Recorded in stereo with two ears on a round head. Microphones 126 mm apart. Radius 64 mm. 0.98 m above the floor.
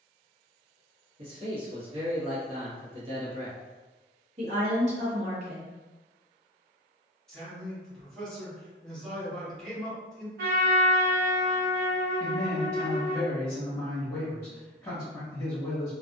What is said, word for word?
His face was very like that of the dead Abreck. The island of Marken. Sadly, the professor and his Zayavite came up in. And then talent varies and the mind wavers. Consequently, his will is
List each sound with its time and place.
1.2 s a man speaking: 40° right (ahead or behind), 1.3 m
4.4 s a woman speaking: 55° right (ahead or behind), 1.1 m
7.3 s a man speaking: 5° left (ahead or behind), 1.5 m
10.4 s a trumpet: 65° right (ahead or behind), 1.0 m
12.2 s a man speaking: 20° left (ahead or behind), 1.2 m